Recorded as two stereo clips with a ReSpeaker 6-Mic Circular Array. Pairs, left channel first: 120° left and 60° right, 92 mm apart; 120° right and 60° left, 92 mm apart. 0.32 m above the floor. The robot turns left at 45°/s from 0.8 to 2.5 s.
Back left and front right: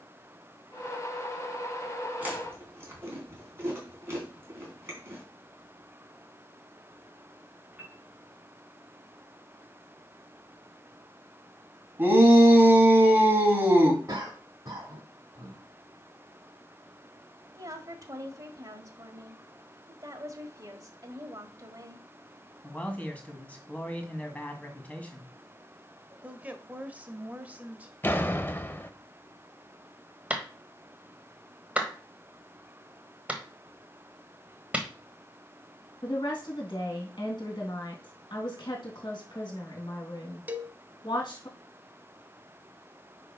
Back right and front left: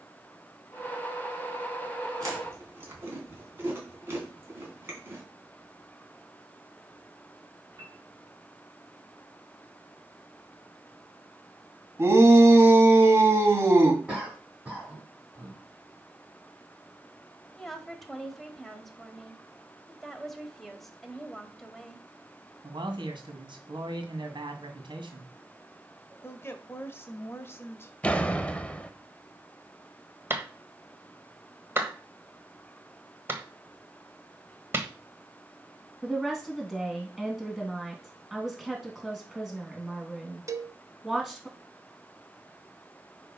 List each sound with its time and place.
2.2 s chewing: 15° left, 3.5 m; by 5.2 s straight ahead, 3.5 m
7.8 s a piano: 15° left, 4.5 m
12.0 s a shout: 5° left, 2.5 m
14.1 s a cough: 15° right, 2.5 m
17.6 s a woman speaking: 35° right, 1.3 m
22.6 s a man speaking: 50° left, 2 m
26.2 s a woman speaking: 110° right, 1.0 m
28.0 s a door slam: 175° left, 0.7 m
30.3 s a clap: 10° left, 1.3 m
36.0 s a woman speaking: 145° left, 3.5 m
40.5 s a cowbell: 10° left, 0.6 m